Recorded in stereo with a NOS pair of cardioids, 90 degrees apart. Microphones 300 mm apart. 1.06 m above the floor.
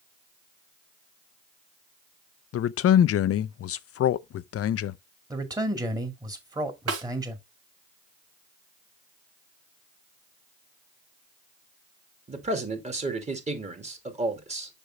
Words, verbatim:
The return journey was fraught with danger. The return journey was fraught with danger. The president asserted his ignorance of all this.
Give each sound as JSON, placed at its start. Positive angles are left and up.
{"t": 2.5, "sound": "a man speaking", "azimuth_deg": 50, "distance_m": 0.6}
{"t": 5.3, "sound": "a man speaking", "azimuth_deg": -15, "distance_m": 2.0}
{"t": 6.9, "sound": "a snare drum", "azimuth_deg": -55, "distance_m": 2.5}
{"t": 12.3, "sound": "a man speaking", "azimuth_deg": -25, "distance_m": 2.5}